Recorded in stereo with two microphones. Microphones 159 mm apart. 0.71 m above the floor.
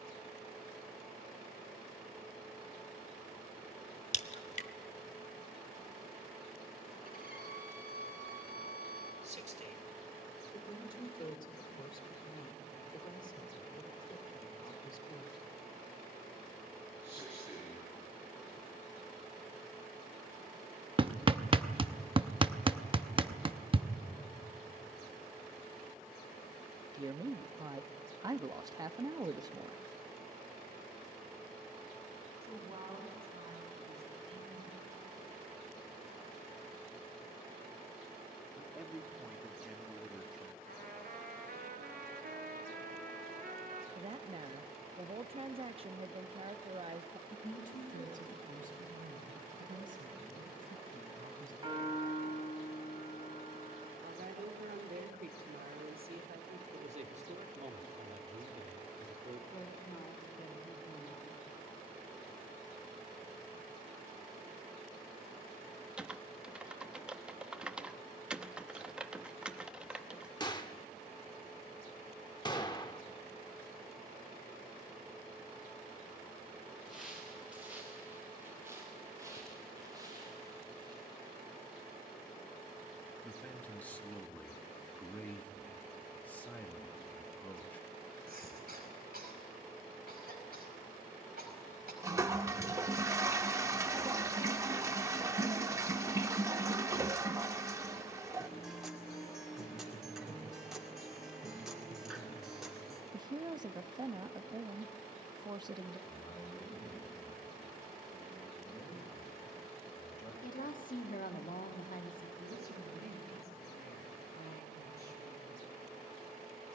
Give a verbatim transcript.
sixteen. So going two-thirds of the first line, we're going to substitute a fifteen of this group. sixteen. Dear me, why, I've lost half an hour this morning. So while the time is in at every point of general literature. For that matter, the whole transaction had been characterized by going two-thirds of the first line, we're going to substitute fifteen of this group. I'll ride over on Bear Creek tomorrow and see if I can... It was a historic moment on that June day when the third... Third count Ben had been up. The phantom slowly, gravely, silently approached. The heroes of Athena of Erin, forced it into... My lady, almost ready. Just... You'd last seen her on the wall behind the... Wizard of Wind doesn't wear. I can assure you.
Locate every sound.
4.1 s a crack: 45° left (ahead or behind), 0.7 m
7.0 s a violin: 65° right (ahead or behind), 8 m
9.2 s a man speaking: 45° right (ahead or behind), 2.5 m
10.5 s a woman speaking: 30° left (ahead or behind), 2.5 m
17.0 s a man speaking: 15° right (ahead or behind), 9 m
21.0 s hammering: 35° right (ahead or behind), 0.7 m
26.9 s a man speaking: 25° right (ahead or behind), 0.5 m
32.4 s a woman speaking: 40° right (ahead or behind), 5 m
38.5 s a man speaking: 5° right (ahead or behind), 1.0 m
40.6 s a trumpet: 70° right (ahead or behind), 3 m
44.0 s a woman speaking: 35° right (ahead or behind), 0.5 m
47.3 s a woman speaking: 60° right (ahead or behind), 5 m
51.6 s a piano: 30° right (ahead or behind), 5.5 m
54.0 s a woman speaking: 70° right (ahead or behind), 1.5 m
56.7 s a man speaking: 45° right (ahead or behind), 1.4 m
59.5 s a woman speaking: 20° left (ahead or behind), 2.5 m
66.0 s typing on a keyboard: 5° right (ahead or behind), 0.8 m
70.4 s a gunshot: 25° left (ahead or behind), 0.9 m
76.8 s footsteps: centre (ahead or behind), 4 m; by 81.7 s 25° right (ahead or behind), 9.5 m
83.2 s a man speaking: 10° left (ahead or behind), 1.1 m
88.3 s a cough: 70° right (ahead or behind), 5.5 m
92.0 s a toilet flushing: 20° right (ahead or behind), 0.7 m
98.4 s a guitar: 5° right (ahead or behind), 2.5 m
103.1 s a woman speaking: 25° right (ahead or behind), 0.6 m
106.1 s a man speaking: 15° left (ahead or behind), 4 m
110.4 s a woman speaking: 55° left (ahead or behind), 1.2 m
112.4 s a woman speaking: 85° right, 8 m